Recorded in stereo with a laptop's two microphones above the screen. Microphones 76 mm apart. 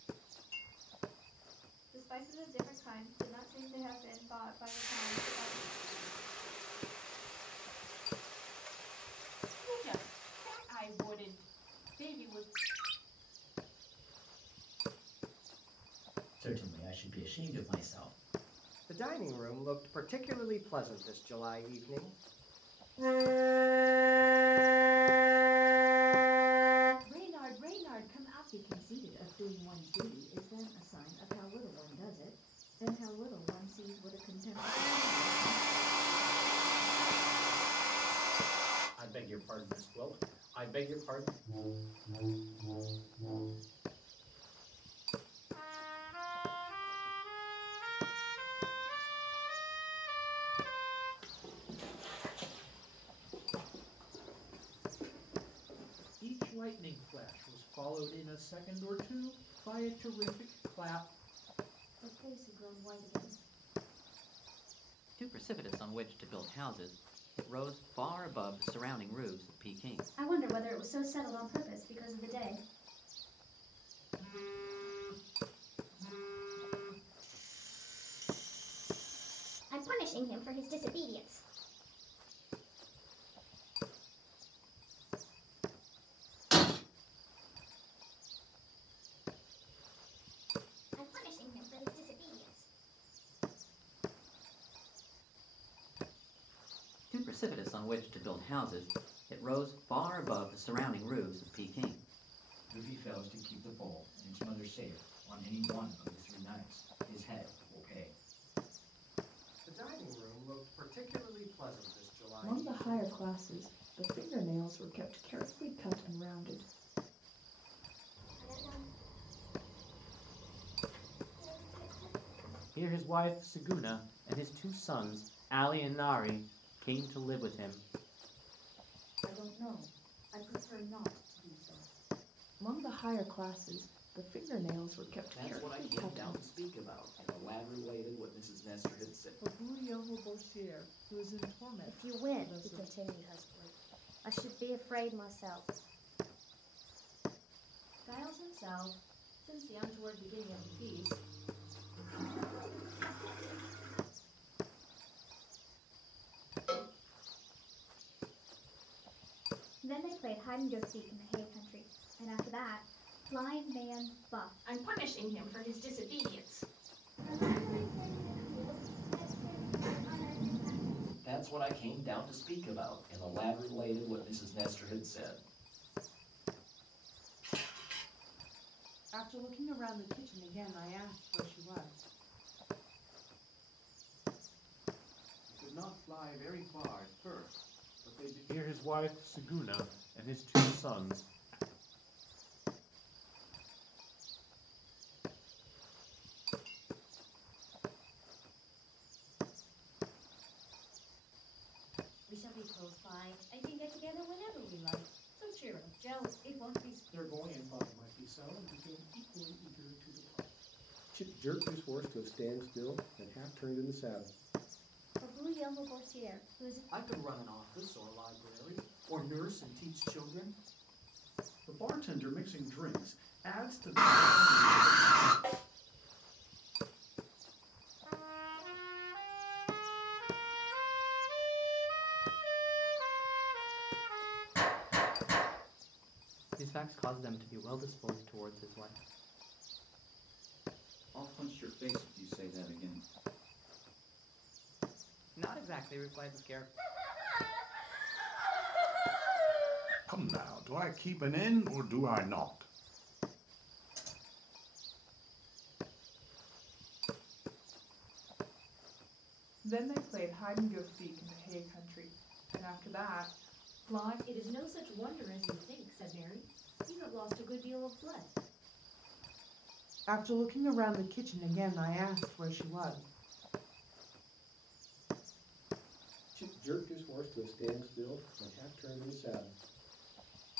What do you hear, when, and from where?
0.5 s a clink: 25° left (ahead or behind), 2 m
1.9 s a woman speaking: 40° right (ahead or behind), 1.5 m
4.7 s frying: 10° left (ahead or behind), 0.5 m
9.6 s a woman speaking: 25° left (ahead or behind), 1.8 m
12.6 s a ringtone: 10° right (ahead or behind), 0.9 m
16.4 s a man speaking: 25° left (ahead or behind), 2 m
18.9 s a man speaking: 20° left (ahead or behind), 0.6 m
23.0 s a flute: 30° right (ahead or behind), 0.6 m
27.0 s a woman speaking: 15° right (ahead or behind), 1.6 m
28.5 s a woman speaking: 40° left (ahead or behind), 0.6 m
34.5 s a hair dryer: 40° right (ahead or behind), 1.2 m
39.0 s a man speaking: 10° right (ahead or behind), 1.9 m
41.5 s a whoosh: 20° right (ahead or behind), 1.4 m
45.5 s a trumpet: 15° left (ahead or behind), 1.2 m
51.2 s footsteps: 5° left (ahead or behind), 1.1 m; by 56.1 s 25° right (ahead or behind), 2 m
56.2 s a man speaking: 40° left (ahead or behind), 0.8 m
62.0 s a woman speaking: 60° right (ahead or behind), 1.2 m
65.2 s a man speaking: 10° left (ahead or behind), 0.5 m
70.2 s a woman speaking: 35° right (ahead or behind), 1.1 m
74.2 s a phone buzzing: 35° left (ahead or behind), 0.7 m
77.2 s keys jangling: 45° right (ahead or behind), 0.6 m
79.7 s a woman speaking: 35° right (ahead or behind), 0.7 m
86.5 s breaking glass: centre (ahead or behind), 1.7 m
91.0 s a woman speaking: 20° left (ahead or behind), 0.9 m
97.1 s a man speaking: 35° left (ahead or behind), 0.8 m
102.7 s a man speaking: 30° left (ahead or behind), 1.8 m
109.7 s a man speaking: 40° right (ahead or behind), 1.7 m
112.4 s a woman speaking: 10° right (ahead or behind), 0.5 m
118.2 s a child speaking: 15° left (ahead or behind), 1.9 m
122.8 s a man speaking: 40° left (ahead or behind), 0.5 m
129.2 s a woman speaking: 30° left (ahead or behind), 1.4 m
132.6 s a woman speaking: 20° right (ahead or behind), 0.5 m
135.3 s a man speaking: 35° left (ahead or behind), 1.2 m
139.4 s a woman speaking: 30° left (ahead or behind), 0.5 m
141.9 s a woman speaking: 40° right (ahead or behind), 0.6 m
148.1 s a woman speaking: 40° right (ahead or behind), 0.8 m
150.5 s a toilet flushing: 25° right (ahead or behind), 2 m
156.7 s a cowbell: 10° right (ahead or behind), 1.0 m
159.8 s a woman speaking: 30° left (ahead or behind), 0.7 m
164.7 s a woman speaking: 15° left (ahead or behind), 2 m
167.2 s a child speaking: 45° right (ahead or behind), 0.6 m
171.2 s a man speaking: 20° left (ahead or behind), 2 m
177.4 s a camera shutter: 20° right (ahead or behind), 1.3 m
179.1 s a woman speaking: 10° right (ahead or behind), 1.5 m
185.5 s a man speaking: 15° left (ahead or behind), 1.3 m
188.5 s a man speaking: 35° left (ahead or behind), 0.5 m
190.6 s a snare drum: 55° right (ahead or behind), 0.6 m
196.7 s a clink: 10° left (ahead or behind), 0.7 m
202.3 s a woman speaking: 25° left (ahead or behind), 1.6 m
207.1 s a man speaking: centre (ahead or behind), 1.4 m
211.1 s a man speaking: 30° left (ahead or behind), 0.6 m
215.2 s a woman speaking: 20° right (ahead or behind), 0.7 m
216.9 s a man speaking: 65° right (ahead or behind), 1.0 m
221.7 s a man speaking: 20° left (ahead or behind), 0.9 m
224.0 s a scream: 5° right (ahead or behind), 1.5 m
225.4 s a snare drum: 30° right (ahead or behind), 1.7 m
228.1 s a trumpet: 70° right (ahead or behind), 0.6 m
234.6 s a gunshot: 30° left (ahead or behind), 2.5 m
236.6 s a man speaking: 20° left (ahead or behind), 0.6 m
241.1 s a man speaking: 5° right (ahead or behind), 0.9 m
245.4 s a man speaking: 15° left (ahead or behind), 0.6 m
246.8 s laughter: 5° right (ahead or behind), 2 m
250.1 s a man speaking: 35° right (ahead or behind), 0.5 m
254.0 s scissors: 35° right (ahead or behind), 1.0 m
259.6 s a woman speaking: 30° right (ahead or behind), 1.1 m
264.3 s a woman speaking: 25° right (ahead or behind), 2 m
270.1 s a woman speaking: 40° right (ahead or behind), 0.5 m
276.4 s a man speaking: 40° left (ahead or behind), 1.0 m